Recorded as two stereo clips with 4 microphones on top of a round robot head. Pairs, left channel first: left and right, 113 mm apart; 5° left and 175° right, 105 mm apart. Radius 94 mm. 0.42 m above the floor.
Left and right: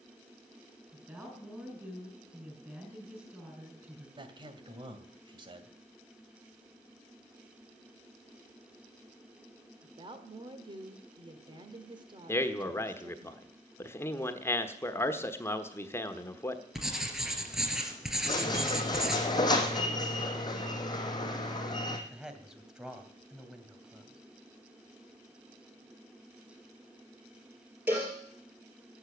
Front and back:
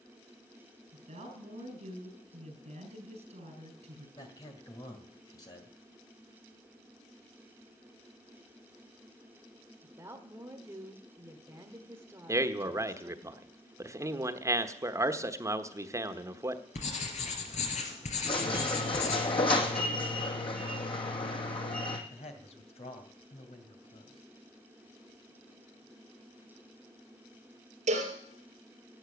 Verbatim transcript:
Without more ado, he abandoned his daughter to the... That cat alone, she said. Without more ado, he abandoned his daughter... There you are right, he replied. But if anyone asks where are such models to be found and of what... The head was withdrawn and the window closed.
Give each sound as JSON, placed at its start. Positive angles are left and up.
{"t": 0.9, "sound": "a woman speaking", "azimuth_deg": -165, "distance_m": 4.5}
{"t": 4.2, "sound": "a man speaking", "azimuth_deg": -50, "distance_m": 2.5}
{"t": 9.8, "sound": "a woman speaking", "azimuth_deg": -115, "distance_m": 1.5}
{"t": 12.3, "sound": "a man speaking", "azimuth_deg": 145, "distance_m": 1.2}
{"t": 16.8, "sound": "writing", "azimuth_deg": -5, "distance_m": 3.0}
{"t": 18.3, "sound": "a squeak", "azimuth_deg": 40, "distance_m": 2.5}
{"t": 22.1, "sound": "a man speaking", "azimuth_deg": -5, "distance_m": 2.5}
{"t": 27.9, "sound": "a cowbell", "azimuth_deg": -165, "distance_m": 4.5}